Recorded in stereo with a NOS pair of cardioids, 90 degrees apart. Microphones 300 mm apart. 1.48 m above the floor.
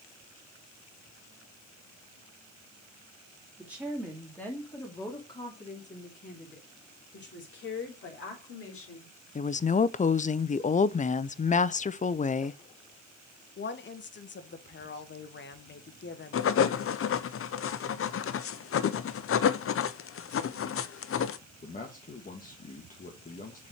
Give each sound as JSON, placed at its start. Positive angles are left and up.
{"t": 3.6, "sound": "a woman speaking", "azimuth_deg": -5, "distance_m": 2.5}
{"t": 9.3, "sound": "a woman speaking", "azimuth_deg": 25, "distance_m": 0.6}
{"t": 13.6, "sound": "a woman speaking", "azimuth_deg": 40, "distance_m": 1.5}
{"t": 16.3, "sound": "writing", "azimuth_deg": 45, "distance_m": 0.8}
{"t": 21.6, "sound": "a man speaking", "azimuth_deg": 30, "distance_m": 1.8}